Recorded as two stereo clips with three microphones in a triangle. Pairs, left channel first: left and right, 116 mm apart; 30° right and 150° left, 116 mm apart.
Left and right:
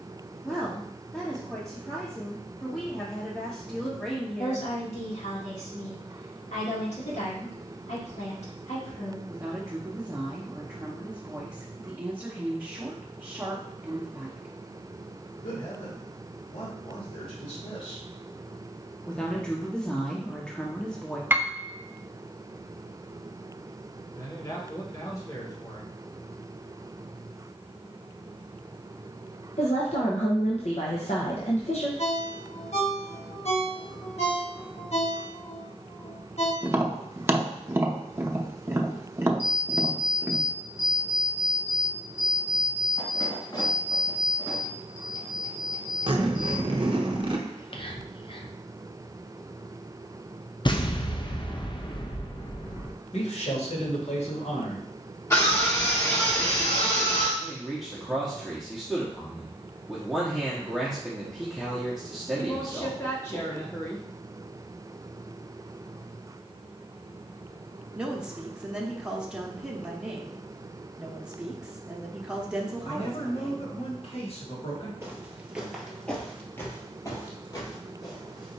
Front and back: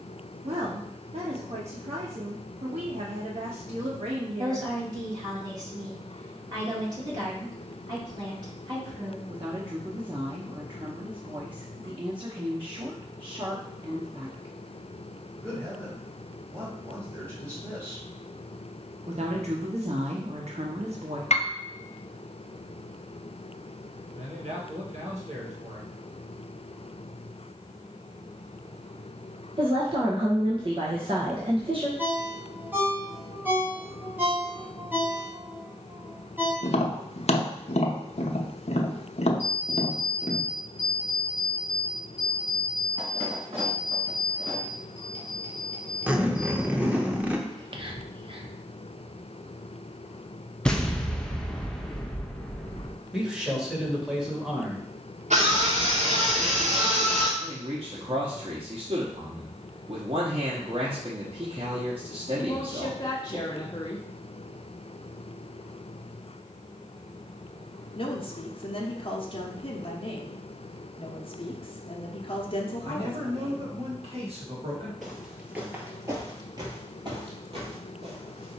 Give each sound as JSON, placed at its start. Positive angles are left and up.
{"t": 0.4, "sound": "a woman speaking", "azimuth_deg": 170, "distance_m": 0.9}
{"t": 4.4, "sound": "a woman speaking", "azimuth_deg": 95, "distance_m": 2.0}
{"t": 9.3, "sound": "a woman speaking", "azimuth_deg": -160, "distance_m": 0.8}
{"t": 15.4, "sound": "a man speaking", "azimuth_deg": 80, "distance_m": 1.7}
{"t": 19.1, "sound": "a woman speaking", "azimuth_deg": 175, "distance_m": 0.9}
{"t": 21.3, "sound": "a piano", "azimuth_deg": -15, "distance_m": 0.6}
{"t": 24.1, "sound": "a man speaking", "azimuth_deg": 150, "distance_m": 1.3}
{"t": 29.6, "sound": "a woman speaking", "azimuth_deg": 110, "distance_m": 0.7}
{"t": 32.0, "sound": "a ringtone", "azimuth_deg": 75, "distance_m": 0.9}
{"t": 36.6, "sound": "tapping", "azimuth_deg": -20, "distance_m": 0.7}
{"t": 39.4, "sound": "an alarm clock", "azimuth_deg": 135, "distance_m": 2.0}
{"t": 46.1, "sound": "a zipper", "azimuth_deg": -130, "distance_m": 0.7}
{"t": 47.5, "sound": "whispering", "azimuth_deg": 120, "distance_m": 0.7}
{"t": 50.6, "sound": "an explosion", "azimuth_deg": 50, "distance_m": 0.5}
{"t": 53.1, "sound": "a man speaking", "azimuth_deg": 65, "distance_m": 1.3}
{"t": 55.3, "sound": "a scream", "azimuth_deg": 155, "distance_m": 1.1}
{"t": 57.4, "sound": "a man speaking", "azimuth_deg": 180, "distance_m": 0.9}
{"t": 62.4, "sound": "a man speaking", "azimuth_deg": 25, "distance_m": 0.7}
{"t": 68.0, "sound": "a woman speaking", "azimuth_deg": -10, "distance_m": 0.8}
{"t": 72.8, "sound": "a man speaking", "azimuth_deg": 120, "distance_m": 1.5}
{"t": 75.0, "sound": "footsteps", "azimuth_deg": -120, "distance_m": 1.3}